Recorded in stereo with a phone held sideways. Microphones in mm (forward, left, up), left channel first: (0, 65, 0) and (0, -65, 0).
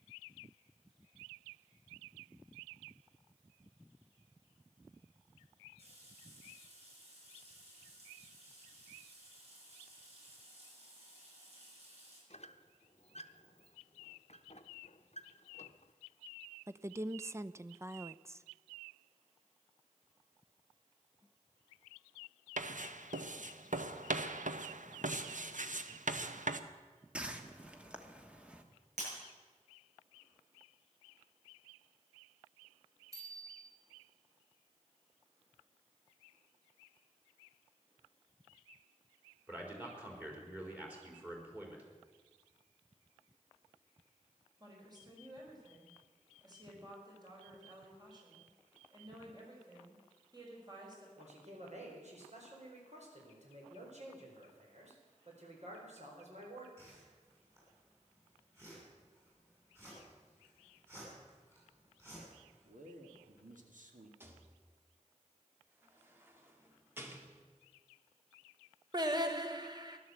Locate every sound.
5.8 s a running tap: 55° right (ahead or behind), 6.5 m
12.3 s a squeak: 55° left (ahead or behind), 0.7 m
16.7 s a woman speaking: 20° right (ahead or behind), 0.5 m
22.6 s writing: 80° right, 0.9 m
27.1 s a whoosh: 10° right (ahead or behind), 1.2 m
29.0 s breaking glass: 65° right (ahead or behind), 7 m
33.1 s a bicycle bell: 25° right (ahead or behind), 5.5 m
39.5 s a man speaking: 10° right (ahead or behind), 4 m
44.6 s a woman speaking: 30° right (ahead or behind), 5.5 m
51.2 s a man speaking: 60° right (ahead or behind), 4.5 m
56.8 s a whoosh: 20° right (ahead or behind), 8.5 m
62.6 s a man speaking: 85° right, 2 m
64.2 s a rattle: 20° right (ahead or behind), 1.8 m
68.9 s singing: 30° right (ahead or behind), 1.2 m